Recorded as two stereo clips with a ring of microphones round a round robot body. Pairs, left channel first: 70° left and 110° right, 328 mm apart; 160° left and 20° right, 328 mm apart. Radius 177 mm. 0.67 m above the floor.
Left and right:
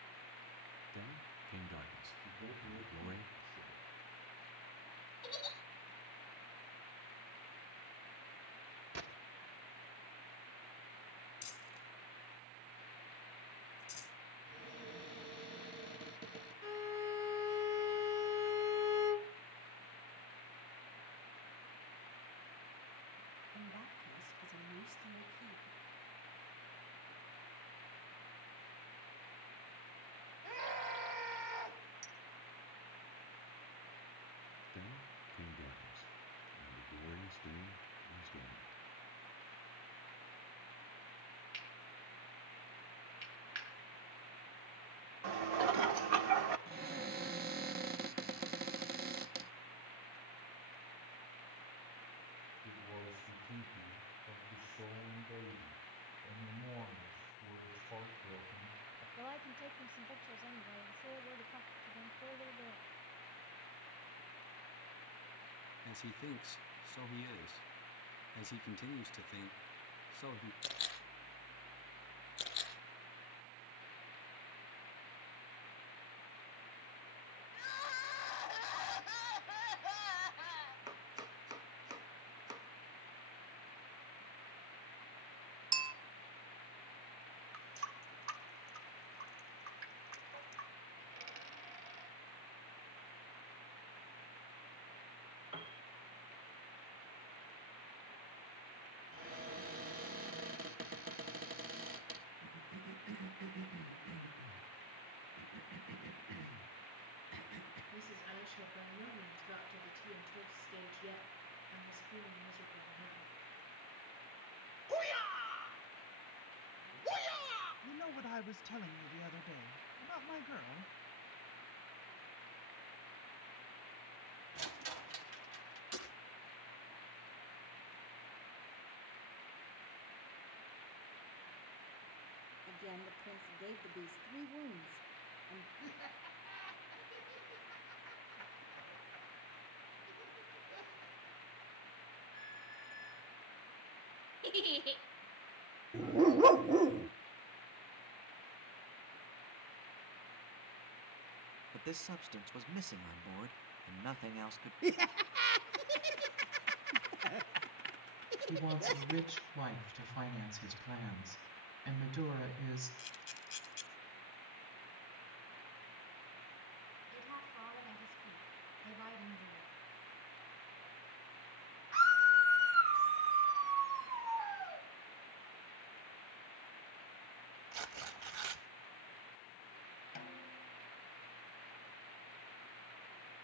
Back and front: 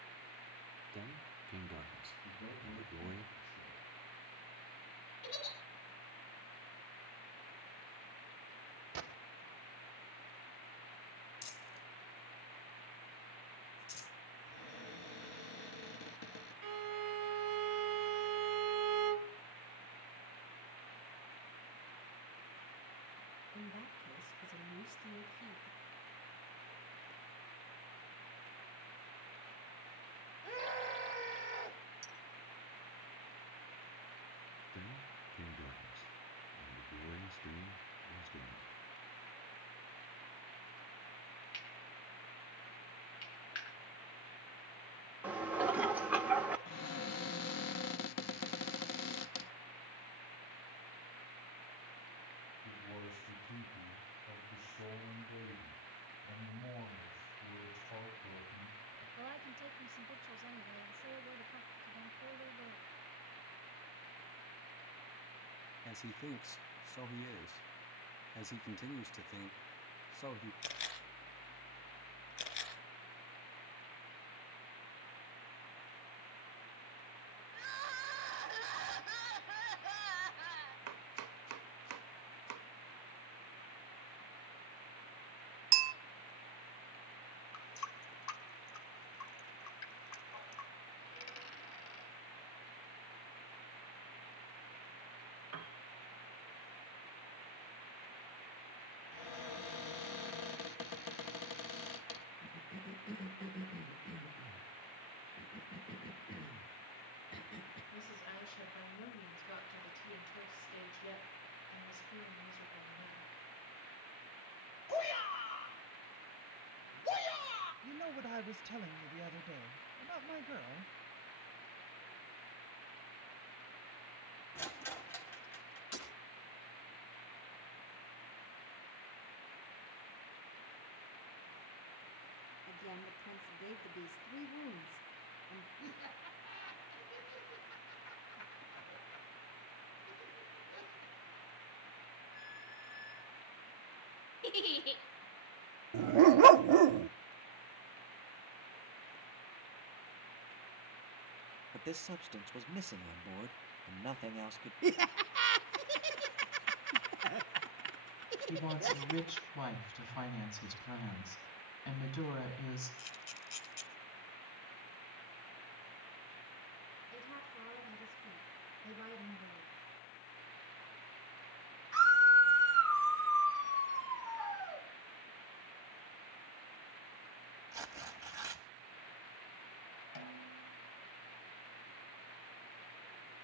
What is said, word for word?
Then came darkness, and the glory In that case, it's a new steel key. Then came darkness, and the glorious day was gone. It was the people of the sorrowing baby and the mourners who were heartbroken. Well, I can take them some butchers anyway and say a word of comfort for them poor little girls. As he thinks, so he is. As he continues to think, so he... Missus Ash had by no means got to the tea and toast stage yet, and was feeling miserable enough. You know what I was telling you the other day about my girl? Again, the prince gave the beast three wounds, and... But this substance was missing on board, and nothing else could... He wants a rich wife to finance his plans, and Medora is... It had fallen at his feet, dividing board.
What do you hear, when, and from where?
0.9 s a man speaking: 95° right, 2 m
2.2 s a man speaking: straight behind, 8.5 m
5.2 s a giggle: 145° left, 5 m
8.9 s a gunshot: 70° right, 2.5 m
11.4 s crumpling: 115° left, 1.6 m
14.5 s a cupboard door: 175° left, 3.5 m
16.6 s a violin: 35° right, 1.6 m
23.5 s a woman speaking: 135° right, 3.5 m
30.4 s a scream: 130° right, 5 m
32.0 s a clink: 70° right, 1.5 m
34.7 s a man speaking: 115° left, 2 m
41.5 s cutlery clinking: 155° right, 5.5 m
45.2 s dishes clattering: 110° right, 1.2 m
46.7 s a cupboard door: 170° right, 0.8 m
52.6 s a man speaking: 160° left, 4 m
59.2 s a woman speaking: 30° right, 1.1 m
65.8 s a man speaking: 80° left, 0.9 m
70.6 s a camera shutter: 125° left, 4 m
77.5 s crying: 30° left, 0.5 m
80.9 s chopping: 35° right, 1.0 m
85.7 s a bell: 35° right, 1.5 m
87.5 s a running tap: 165° right, 1.7 m
91.0 s a dropped coin: 155° right, 4 m
95.5 s a piano: 45° right, 1.4 m
99.1 s a cupboard door: 175° right, 1.9 m
102.4 s a cough: 125° right, 3 m
107.9 s a woman speaking: 175° left, 8 m
114.9 s a shout: 160° left, 3.5 m
117.8 s a woman speaking: 30° left, 0.7 m
124.5 s a rattle: 120° right, 1.8 m
125.9 s breaking glass: 160° right, 9.5 m
132.7 s a woman speaking: 175° left, 1.7 m
135.8 s laughter: 155° right, 4 m
142.3 s a squeak: straight behind, 1.1 m
144.4 s a giggle: 170° right, 1.8 m
145.9 s a dog barking: 35° right, 0.6 m
151.7 s a man speaking: 90° right, 0.8 m
154.8 s laughter: 65° right, 1.0 m
158.5 s a woman speaking: 170° right, 5 m
163.0 s a camera shutter: 120° left, 1.5 m
167.1 s a woman speaking: 140° right, 8.5 m
171.9 s a scream: 120° right, 7 m
177.7 s tearing paper: 105° right, 1.0 m
180.2 s a snare drum: 135° left, 2.5 m